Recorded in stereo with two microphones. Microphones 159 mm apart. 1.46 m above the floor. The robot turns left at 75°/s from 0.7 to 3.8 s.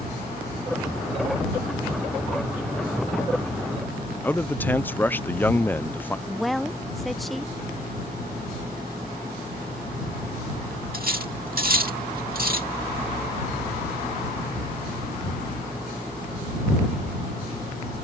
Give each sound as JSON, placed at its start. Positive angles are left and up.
{"t": 4.2, "sound": "a man speaking", "side_deg": 10}
{"t": 6.3, "sound": "a woman speaking", "side_deg": 0}
{"t": 10.9, "sound": "cutlery clinking", "side_deg": -65}